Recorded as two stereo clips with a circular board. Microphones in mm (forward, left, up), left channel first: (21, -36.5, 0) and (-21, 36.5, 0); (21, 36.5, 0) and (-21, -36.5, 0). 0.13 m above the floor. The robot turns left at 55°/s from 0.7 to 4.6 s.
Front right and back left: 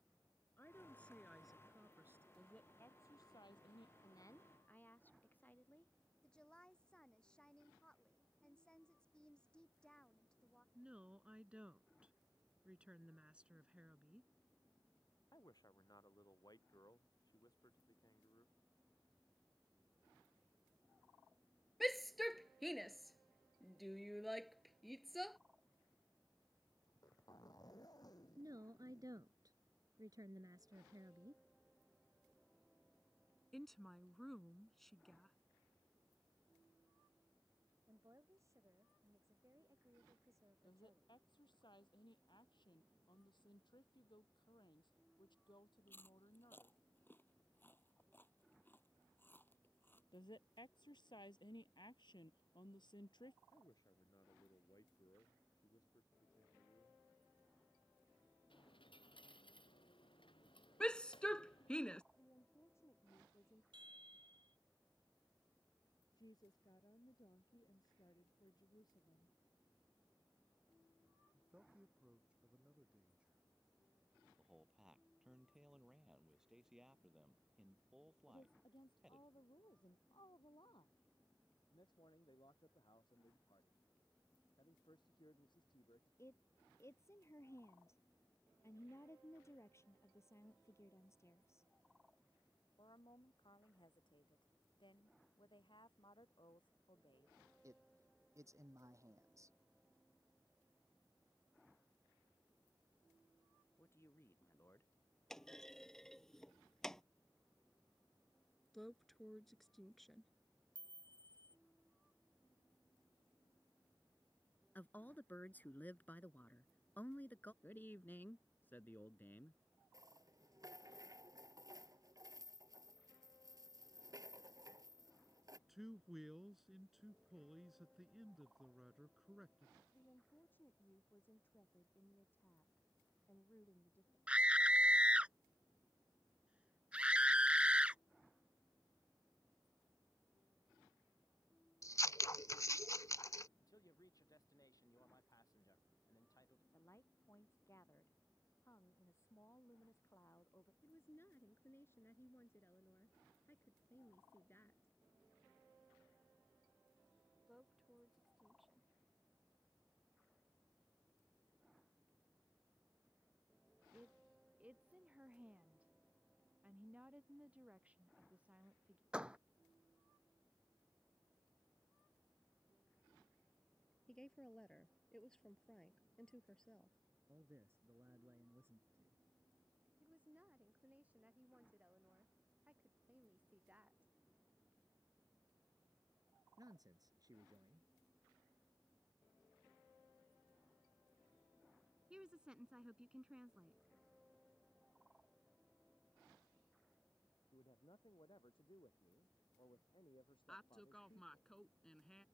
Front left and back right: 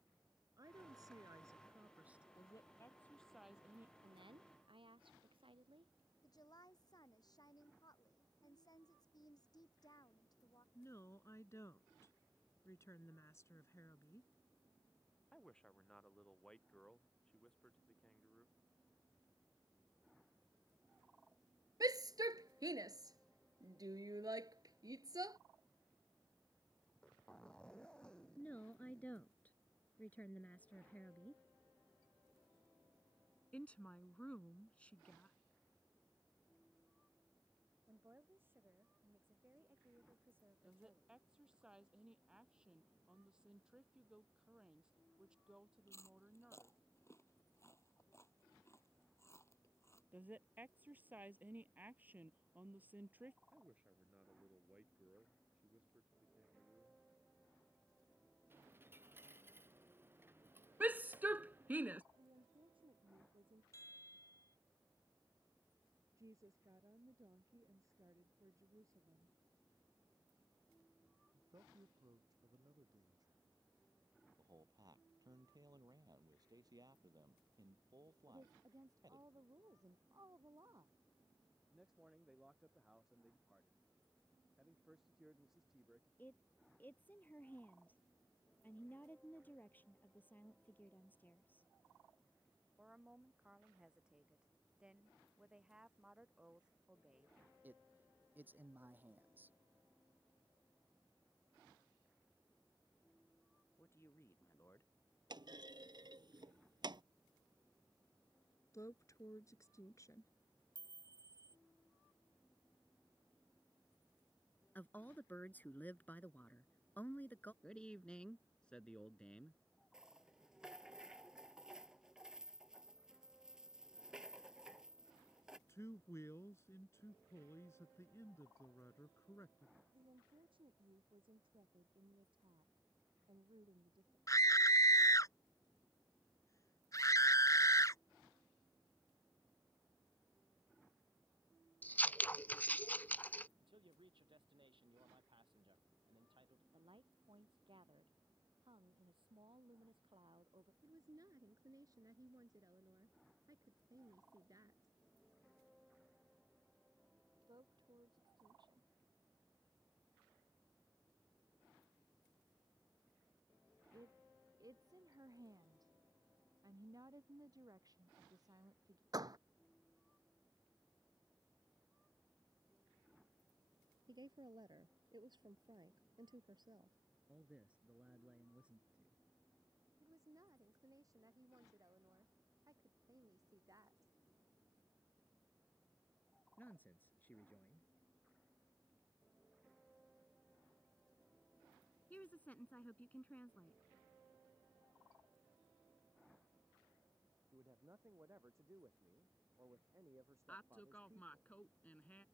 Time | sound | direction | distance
0.6 | a woman speaking | 110° right | ?
2.4 | a woman speaking | 25° left | ?
4.0 | a woman speaking | 95° right | ?
6.2 | a woman speaking | 20° left | ?
10.8 | a woman speaking | 55° left | ?
15.3 | a man speaking | 20° right | ?
21.8 | a shout | 150° right | ?
26.8 | a zipper | 20° right | ?
28.4 | a woman speaking | 125° left | ?
33.5 | a woman speaking | 20° left | ?
37.9 | a woman speaking | 175° left | ?
40.6 | a woman speaking | 40° right | ?
45.9 | chewing | 5° left | ?
50.1 | a woman speaking | 55° right | ?
53.5 | a man speaking | 50° right | ?
58.5 | a dropped coin | 55° right | ?
60.8 | a shout | 115° right | ?
62.1 | a woman speaking | 115° right | ?
63.7 | a chime | 110° left | ?
66.2 | a woman speaking | 80° right | ?
71.3 | a man speaking | 160° right | ?
74.4 | a man speaking | 155° right | ?
78.3 | a woman speaking | 75° right | ?
81.7 | a man speaking | 35° right | ?
86.2 | a woman speaking | 5° right | ?
92.8 | a woman speaking | 40° right | ?
97.6 | a man speaking | 170° left | ?
103.8 | a man speaking | straight ahead | ?
105.3 | a clunk | 145° right | ?
108.7 | a woman speaking | 30° left | ?
110.8 | a chime | 100° left | ?
114.8 | a woman speaking | straight ahead | ?
117.6 | a man speaking | 10° right | ?
119.9 | a rattle | 160° left | ?
125.7 | a man speaking | 35° left | ?
129.9 | a woman speaking | 125° right | ?
134.3 | a scream | 55° left | ?
141.8 | scissors | 10° right | ?
143.6 | a man speaking | 105° right | ?
146.7 | a woman speaking | 115° right | ?
150.8 | a woman speaking | 105° right | ?
157.5 | a woman speaking | 150° right | ?
163.9 | a woman speaking | 165° right | ?
169.1 | a door slam | 160° right | ?
174.1 | a woman speaking | 140° right | ?
177.3 | a man speaking | 170° left | ?
180.0 | a woman speaking | 165° right | ?
186.6 | a man speaking | 120° left | ?
192.1 | a woman speaking | 70° left | ?
197.5 | a man speaking | 65° right | ?
200.5 | a woman speaking | 15° left | ?